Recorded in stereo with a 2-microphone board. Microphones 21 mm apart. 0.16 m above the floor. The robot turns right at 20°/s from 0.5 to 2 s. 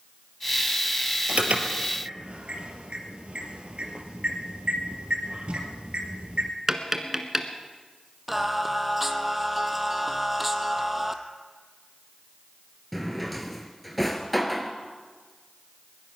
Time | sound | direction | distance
1.3 | an alarm | 65° right (ahead or behind) | 2.5 m
6.7 | tapping | 15° right (ahead or behind) | 1.5 m
8.3 | singing | 10° right (ahead or behind) | 0.9 m
12.9 | a drawer | centre (ahead or behind) | 1.4 m